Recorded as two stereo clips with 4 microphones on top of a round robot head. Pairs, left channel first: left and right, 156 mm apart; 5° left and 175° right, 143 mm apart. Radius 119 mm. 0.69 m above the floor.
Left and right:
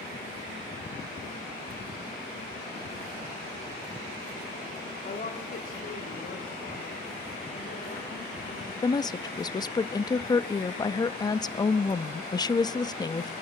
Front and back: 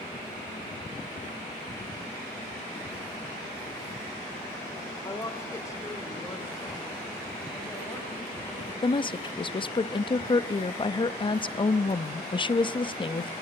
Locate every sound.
5.0 s a woman speaking: 65° left, 2.0 m; by 8.7 s 85° left, 6 m
8.8 s a woman speaking: 40° left, 0.8 m